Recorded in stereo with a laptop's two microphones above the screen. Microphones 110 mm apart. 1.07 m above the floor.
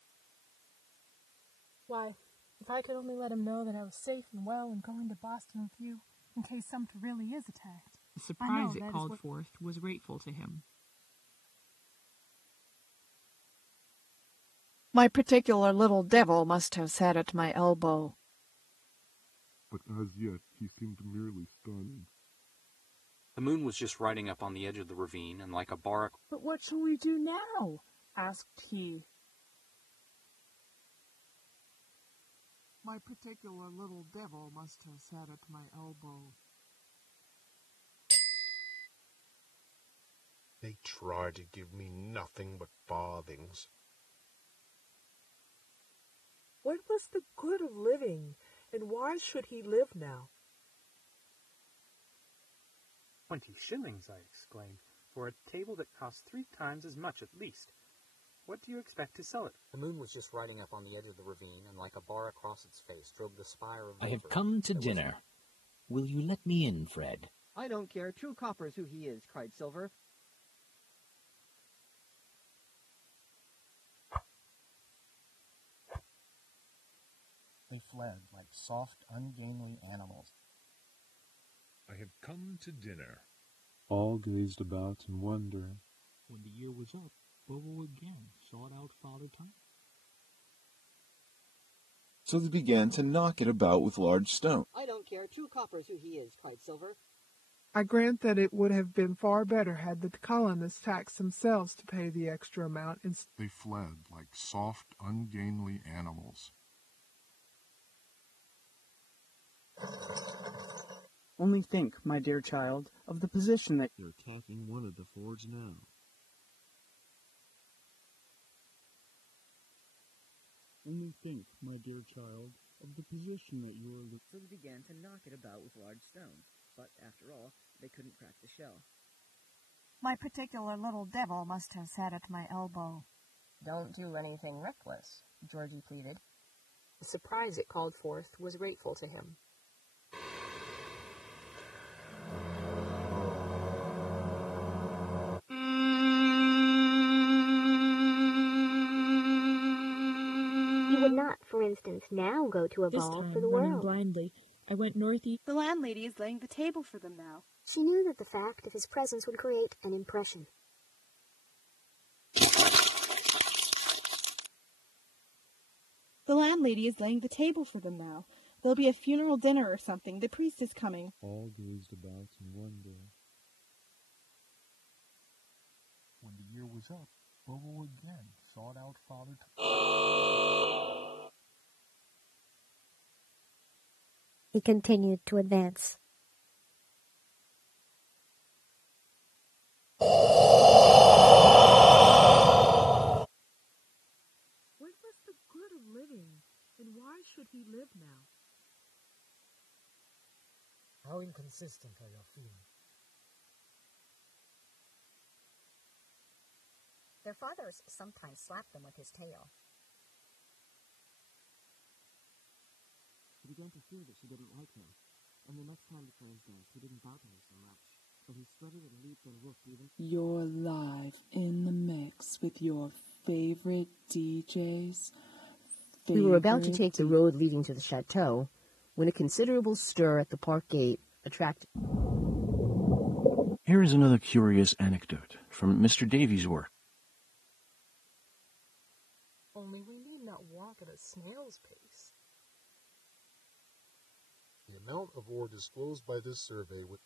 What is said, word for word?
Why, if I could only let him know that I was safe and well and going to Boston with you, in case Sumter really is attacked. The surprise it called forth was grateful to him. My particular little devil must have sat at my elbow. But as yet he seemed merely stunned. The moon was just riding up on the edge of the ravine, and like a barrack... But what shall we do now? Asked he. My particular little devil must have sat at my elbow. They tried to give me nothing but farthings. What was the good of living, and why should he live now? Twenty shillings, I exclaimed, for a table that costs three times as much at least. What do you expect to sell it? The moon was just riding up on the edge of the ravine, and like a bar across its face drove the spire of... I have come to dinner. Will you let me in, Fred? I don't care two coppers who he is, cried Silver. They fled like soft, ungainly animals. I have come to dinner. All gazed about in wonder. When the year was up, Bobo again sought out Father Time. So they began to knock it about with large stones. I don't care two coppers who he is, cried Silver. I grant that it would have been far better had the colonists taxed themselves to pay the extra amount. They fled like soft, ungainly animals. Only think, my dear child, of the position that you're attacking one of the fords now. Only think, my dear child, of the position that you are... So they began to knock it about with large stones, but after all, they couldn't crack the shell. My particular little devil must have sat at my elbow. Don't do anything reckless, Georgie pleaded. The surprise it called forth was grateful to him. You would not, for instance, now go to a this ball time, for the world. Blindly, I went northeast. The landlady is laying the table for them now. She knew that the fact of his presence would create an impression. The landlady is laying the table for them now. There'll be a funeral dinner or something. The priest is coming. All gazed about in wonder. When the year was up, Bobo again sought out Father Time. He continued to advance. What was the good of living, and why should he live now? How inconsistent are your feelings? Their fathers sometimes slapped them with his tail. He began to feel that she didn't like him, and the next time the friends danced, he didn't bow to her so much, but he strutted and leaped and whooped even... You're live in the mix with your favorite D Js. Favorite we were about to take the road leading to the chateau, when a considerable stir at the park gate attracted... Here is another curious anecdote from Mister Davies' work. Only we need not walk at a snail's pace. The amount of ore disclosed by this survey would...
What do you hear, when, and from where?
1.9 s a woman speaking: 50° right (ahead or behind); by 9.2 s 25° right (ahead or behind)
8.2 s a woman speaking: 15° left (ahead or behind)
14.9 s a woman speaking: 5° left (ahead or behind)
19.7 s a man speaking: 15° left (ahead or behind)
23.4 s a man speaking: centre (ahead or behind)
26.3 s a woman speaking: 30° left (ahead or behind)
32.8 s a woman speaking: 30° right (ahead or behind)
38.1 s a bicycle bell: 65° right (ahead or behind)
40.6 s a man speaking: 5° right (ahead or behind)
46.6 s a woman speaking: 20° left (ahead or behind)
53.3 s a man speaking: 25° right (ahead or behind)
59.7 s a man speaking: 40° right (ahead or behind)
64.0 s a man speaking: 65° left (ahead or behind)
67.6 s a man speaking: 10° left (ahead or behind)
74.1 s a whoosh: 10° left (ahead or behind)
77.7 s a man speaking: 50° right (ahead or behind)
81.9 s a man speaking: centre (ahead or behind)
83.9 s a man speaking: 60° right (ahead or behind)
86.3 s a man speaking: 75° right (ahead or behind)
92.3 s a man speaking: 60° right (ahead or behind)
94.7 s a man speaking: 75° right (ahead or behind)
97.8 s a woman speaking: 15° left (ahead or behind)
103.4 s a man speaking: 5° left (ahead or behind)
109.8 s a rattle: 40° right (ahead or behind)
111.4 s a man speaking: 40° left (ahead or behind)
114.0 s a man speaking: 60° right (ahead or behind)
120.8 s a man speaking: 80° right
124.3 s a man speaking: 15° right (ahead or behind)
130.0 s a woman speaking: 25° right (ahead or behind)
133.6 s a woman speaking: 35° right (ahead or behind)
137.0 s a woman speaking: 30° left (ahead or behind)
140.1 s singing: 5° right (ahead or behind)
145.5 s a violin: 5° left (ahead or behind)
150.9 s a woman speaking: 10° left (ahead or behind)
152.9 s a woman speaking: 75° right (ahead or behind)
155.5 s a woman speaking: 5° right (ahead or behind)
157.7 s a woman speaking: 30° left (ahead or behind)
162.4 s crumpling: 70° right (ahead or behind)
166.3 s a woman speaking: 70° right (ahead or behind)
171.2 s a man speaking: 60° right (ahead or behind)
176.2 s a man speaking: 35° right (ahead or behind)
179.6 s a car horn: 65° right (ahead or behind)
184.5 s a woman speaking: 15° right (ahead or behind)
190.0 s breathing: centre (ahead or behind)
194.8 s a woman speaking: 15° left (ahead or behind)
201.0 s a man speaking: 35° right (ahead or behind)
207.2 s a woman speaking: 25° left (ahead or behind)
213.4 s a man speaking: 50° right (ahead or behind)
220.0 s a woman speaking: 55° left (ahead or behind)
226.1 s a woman speaking: 25° left (ahead or behind)
231.8 s a splash: 55° left (ahead or behind)
233.7 s a man speaking: 15° left (ahead or behind)
239.6 s a woman speaking: 30° right (ahead or behind)
244.7 s a man speaking: 45° right (ahead or behind)